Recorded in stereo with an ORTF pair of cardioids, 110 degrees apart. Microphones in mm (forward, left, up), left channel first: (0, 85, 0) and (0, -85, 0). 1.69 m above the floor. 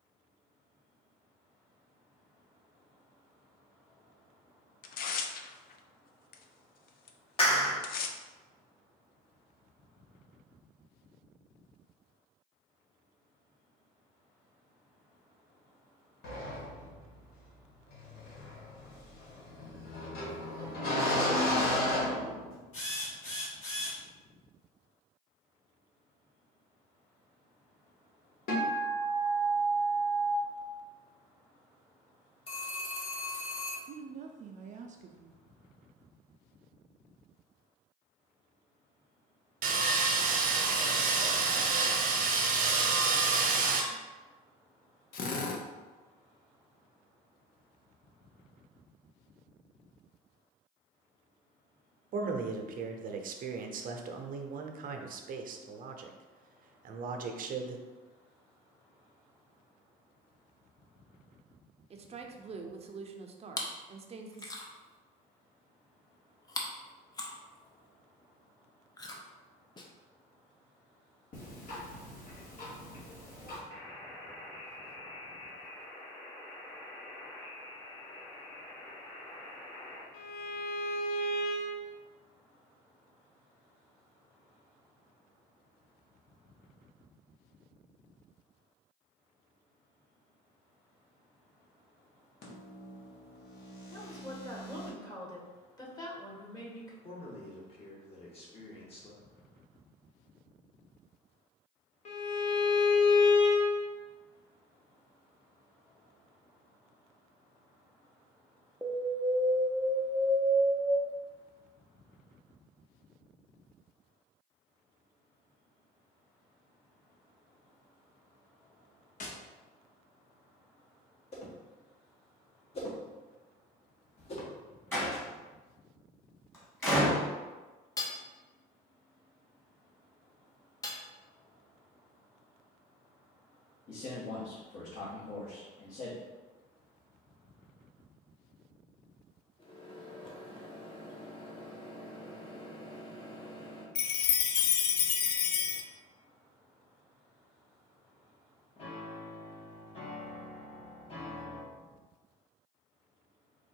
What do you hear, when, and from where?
4.8 s tearing paper: 60° left, 0.6 m
7.4 s a clap: 35° left, 1.4 m
16.2 s a sliding door: 65° left, 2.0 m
22.7 s a drill: 45° left, 2 m
28.5 s a guitar: 60° left, 1.9 m
32.5 s a phone ringing: 35° left, 1.8 m
33.9 s a woman speaking: 45° right, 0.5 m
39.6 s sawing: 55° right, 0.9 m
45.1 s a drill: 55° left, 0.7 m
52.1 s a man speaking: 55° right, 0.7 m
61.9 s a woman speaking: 40° right, 0.7 m
63.6 s chewing: 20° left, 0.8 m
69.8 s a snare drum: 25° left, 0.7 m
71.3 s ticking: 55° left, 2 m
73.7 s a buzzer: 20° left, 1.3 m
80.1 s a violin: 70° left, 0.5 m
92.4 s a microwave: 60° left, 1.5 m
93.9 s a woman speaking: 20° left, 1.6 m
97.0 s a man speaking: 35° left, 1.8 m
102.0 s a violin: 40° left, 1.0 m
108.8 s an alarm: 10° right, 0.7 m
119.2 s tapping: 50° left, 1.2 m
121.3 s a whoosh: 40° left, 1.4 m
124.9 s a door slam: 15° left, 1.9 m
128.0 s hammering: 20° left, 0.8 m
133.9 s a man speaking: 45° left, 1.9 m
139.6 s a microwave: 30° left, 1.2 m
143.9 s a chime: 70° left, 0.5 m
148.8 s a piano: 35° left, 1.5 m